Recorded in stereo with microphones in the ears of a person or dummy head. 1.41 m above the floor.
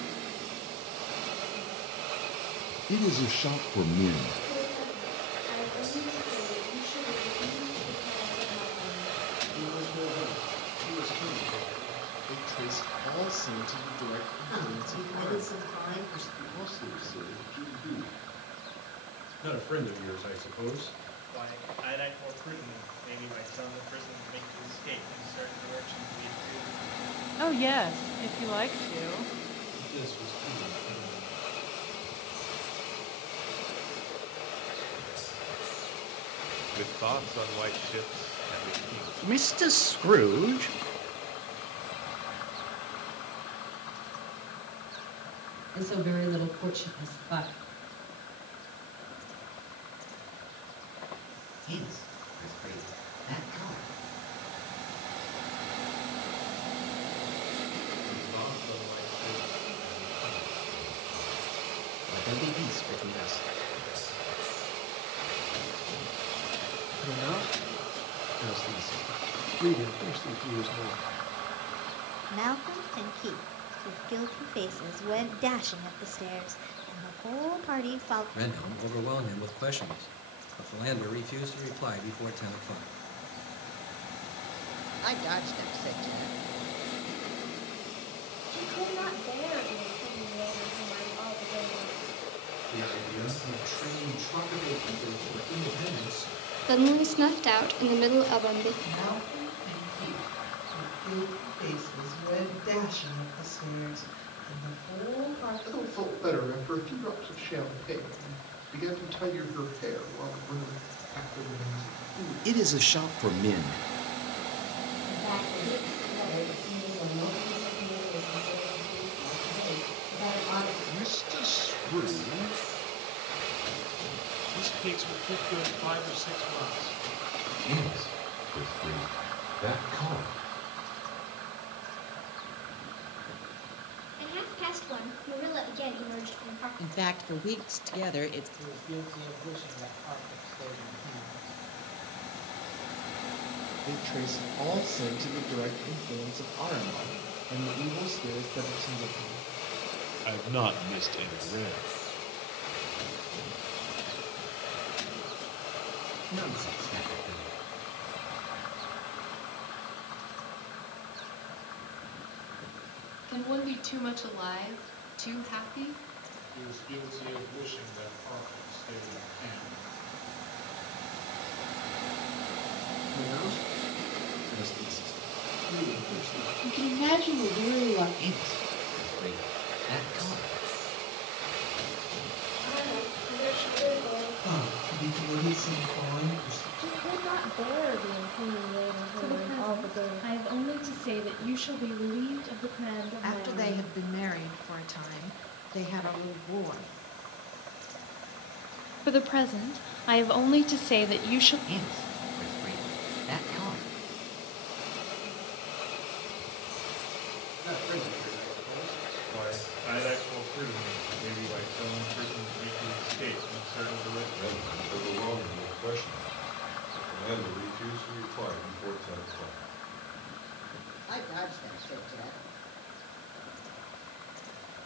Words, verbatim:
It is a shop for men. He was no one. He was king. They traced all sin to the direct influence of God. Some time for also say to do. Not a friend of yours, I suppose. Why, I'd act more prudently. Maybe by telling the prisoner to make his escape in certain directions we agreed. Oh yes, if you like to. This was too incredible. With thoughts on white ships and the king. Mister Scrooge? And so very little courtship has survived. Hence, Chris Brady, that car. With thoughts on white ships and the king's day come. Let there be peace between us. Coming out? Asked the assistant, breathing fiercely through his nose. Malcolm and Keith, with guilty faces, went dashing up the stairs, and the whole party followed. Rendholm overwhelmed him with questions, but Philander refused to reply before ten o'clock. I dodged them, said Jack. She could not bear being taken away on her mind all the day long. The idea of training tropical people for independence suddenly snuffed out in the middle of a mid. Malcolm and Keith, with guilty faces, went dashing up the stairs, and the whole party. Ethel felt better after a few drops of champagne and began to tidy her hair while Bernard packed the remains of the food. It is a shop for men. In fact, for weeks together, it seemed as though no piece of theater was considered complete or up to date without an article. Mister Scrooge? These pigs will keep good five or six months. Hence, Chris Brady, that car. At half past one, Marilla again emerged from the park. In fact, for weeks together, it... He was guilty of wishing that car kept stayed in hand. They traced all sin to the direct influence of Ahriman and the evil spirits that attended him. I've not missed any rails. Nonsense, Copperfield. Can one be too much alive, too happy? He was guilty of wishing that Parker stayed in hand. Coming out? Asked the assistant, breathing fiercely. You can imagine the weary life. Hence, Chris Brady, that car. Armand, over his shoulder, there. Ah, have you committed some crime for such? She could not bear being hanging away on her mind all the day. I have only to say that you shall be relieved of the command of my army. After they had been married for a time, they had a little boy. For the present, I have only to say that you shall. Hence, Chris Brady, that car. Not a friend of yours, I suppose. Why, I'd act more prudently, maybe by telling the prisoner to make his escape in a certain direction. Rendholm overwhelmed him with questions, but Philander refused to reply before ten o'clock. I dodged them, said Jack.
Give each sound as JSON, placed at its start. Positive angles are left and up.
{"t": 2.9, "sound": "a man speaking", "side_deg": 65, "distance_m": 0.5}
{"t": 4.5, "sound": "a woman speaking", "side_deg": 25, "distance_m": 7.0}
{"t": 9.5, "sound": "a man speaking", "side_deg": -65, "distance_m": 2.5}
{"t": 12.3, "sound": "a man speaking", "side_deg": 65, "distance_m": 1.9}
{"t": 14.4, "sound": "a woman speaking", "side_deg": 55, "distance_m": 7.5}
{"t": 16.4, "sound": "a man speaking", "side_deg": 20, "distance_m": 2.0}
{"t": 19.4, "sound": "a man speaking", "side_deg": 85, "distance_m": 2.0}
{"t": 21.3, "sound": "a man speaking", "side_deg": -50, "distance_m": 2.0}
{"t": 27.4, "sound": "a woman speaking", "side_deg": 10, "distance_m": 0.6}
{"t": 29.8, "sound": "a man speaking", "side_deg": 65, "distance_m": 3.5}
{"t": 36.8, "sound": "a man speaking", "side_deg": -50, "distance_m": 0.6}
{"t": 39.2, "sound": "a man speaking", "side_deg": -45, "distance_m": 0.5}
{"t": 45.7, "sound": "a woman speaking", "side_deg": -65, "distance_m": 4.0}
{"t": 51.7, "sound": "a man speaking", "side_deg": 65, "distance_m": 6.0}
{"t": 58.1, "sound": "a man speaking", "side_deg": 80, "distance_m": 2.5}
{"t": 62.1, "sound": "a man speaking", "side_deg": -75, "distance_m": 0.9}
{"t": 67.0, "sound": "a man speaking", "side_deg": 0, "distance_m": 0.9}
{"t": 72.3, "sound": "a woman speaking", "side_deg": -45, "distance_m": 0.6}
{"t": 78.3, "sound": "a man speaking", "side_deg": 70, "distance_m": 1.1}
{"t": 85.0, "sound": "a woman speaking", "side_deg": -60, "distance_m": 0.8}
{"t": 88.5, "sound": "a woman speaking", "side_deg": 10, "distance_m": 3.0}
{"t": 92.7, "sound": "a man speaking", "side_deg": 60, "distance_m": 4.5}
{"t": 96.7, "sound": "a woman speaking", "side_deg": -65, "distance_m": 0.9}
{"t": 98.8, "sound": "a woman speaking", "side_deg": 60, "distance_m": 7.0}
{"t": 105.7, "sound": "a man speaking", "side_deg": 0, "distance_m": 4.5}
{"t": 112.5, "sound": "a man speaking", "side_deg": -65, "distance_m": 0.7}
{"t": 115.1, "sound": "a woman speaking", "side_deg": 45, "distance_m": 7.5}
{"t": 120.9, "sound": "a man speaking", "side_deg": -45, "distance_m": 1.4}
{"t": 124.5, "sound": "a man speaking", "side_deg": -85, "distance_m": 1.7}
{"t": 127.7, "sound": "a man speaking", "side_deg": -25, "distance_m": 2.5}
{"t": 134.2, "sound": "a woman speaking", "side_deg": -50, "distance_m": 4.0}
{"t": 136.8, "sound": "a woman speaking", "side_deg": 50, "distance_m": 0.5}
{"t": 138.6, "sound": "a man speaking", "side_deg": -25, "distance_m": 1.3}
{"t": 143.9, "sound": "a man speaking", "side_deg": -30, "distance_m": 1.4}
{"t": 150.2, "sound": "a man speaking", "side_deg": -25, "distance_m": 0.8}
{"t": 156.3, "sound": "a man speaking", "side_deg": -25, "distance_m": 2.5}
{"t": 163.3, "sound": "a woman speaking", "side_deg": 75, "distance_m": 2.0}
{"t": 166.5, "sound": "a man speaking", "side_deg": 45, "distance_m": 7.0}
{"t": 173.1, "sound": "a man speaking", "side_deg": -85, "distance_m": 2.5}
{"t": 176.6, "sound": "a woman speaking", "side_deg": 35, "distance_m": 1.2}
{"t": 178.2, "sound": "a man speaking", "side_deg": -70, "distance_m": 2.0}
{"t": 182.6, "sound": "a woman speaking", "side_deg": 15, "distance_m": 6.0}
{"t": 184.4, "sound": "a woman speaking", "side_deg": 70, "distance_m": 7.5}
{"t": 186.8, "sound": "a woman speaking", "side_deg": -40, "distance_m": 1.1}
{"t": 189.2, "sound": "a woman speaking", "side_deg": -55, "distance_m": 1.9}
{"t": 193.2, "sound": "a woman speaking", "side_deg": 70, "distance_m": 1.2}
{"t": 199.1, "sound": "a woman speaking", "side_deg": 55, "distance_m": 0.6}
{"t": 201.7, "sound": "a man speaking", "side_deg": -10, "distance_m": 1.3}
{"t": 207.6, "sound": "a man speaking", "side_deg": -60, "distance_m": 4.5}
{"t": 209.3, "sound": "a man speaking", "side_deg": -10, "distance_m": 2.0}
{"t": 214.3, "sound": "a man speaking", "side_deg": 10, "distance_m": 5.0}
{"t": 221.1, "sound": "a woman speaking", "side_deg": 30, "distance_m": 2.5}